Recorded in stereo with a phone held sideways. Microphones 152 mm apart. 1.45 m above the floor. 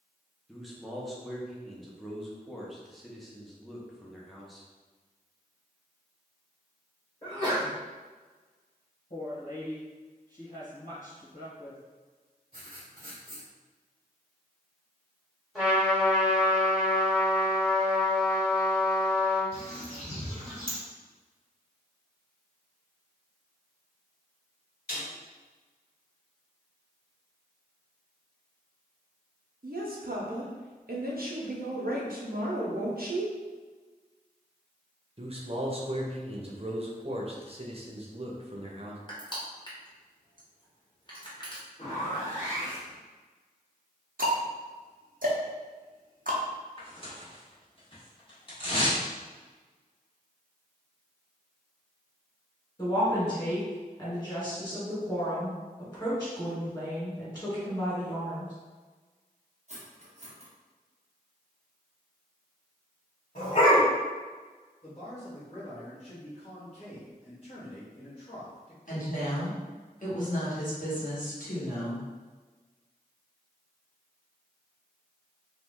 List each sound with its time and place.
0.5 s a man speaking: centre (ahead or behind), 0.8 m
7.2 s a sneeze: 35° left (ahead or behind), 1.4 m
9.1 s a woman speaking: 65° left (ahead or behind), 1.3 m
12.5 s writing: 35° right (ahead or behind), 1.3 m
15.6 s a trumpet: centre (ahead or behind), 1.3 m
19.5 s a bird: 45° left (ahead or behind), 1.8 m
24.9 s a snare drum: 70° left (ahead or behind), 1.9 m
29.6 s a woman speaking: 80° right, 0.8 m
35.2 s a man speaking: 40° right (ahead or behind), 0.7 m
39.1 s crushing: 30° left (ahead or behind), 1.1 m
41.8 s a zipper: 60° left (ahead or behind), 1.4 m
44.2 s ticking: 65° right (ahead or behind), 0.7 m
46.8 s tearing paper: 35° left (ahead or behind), 1.3 m
52.8 s a woman speaking: 25° left (ahead or behind), 1.6 m
59.7 s cutlery clinking: 45° right (ahead or behind), 0.9 m
63.4 s a dog barking: 55° left (ahead or behind), 1.7 m
64.8 s a man speaking: 40° left (ahead or behind), 1.4 m
68.9 s a woman speaking: 60° left (ahead or behind), 1.4 m